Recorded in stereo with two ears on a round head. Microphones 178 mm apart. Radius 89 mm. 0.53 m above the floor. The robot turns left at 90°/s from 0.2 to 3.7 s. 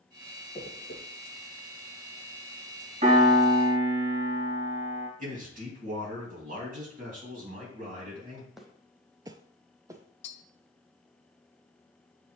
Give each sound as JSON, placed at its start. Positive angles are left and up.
{"t": 0.6, "sound": "a dropped coin", "side_deg": 25, "distance_m": 3.5}
{"t": 3.0, "sound": "a piano", "azimuth_deg": -35, "distance_m": 4.0}
{"t": 5.2, "sound": "a man speaking", "side_deg": -45, "distance_m": 3.5}
{"t": 8.6, "sound": "footsteps", "side_deg": 0, "distance_m": 1.0}
{"t": 10.2, "sound": "tapping", "side_deg": 35, "distance_m": 0.6}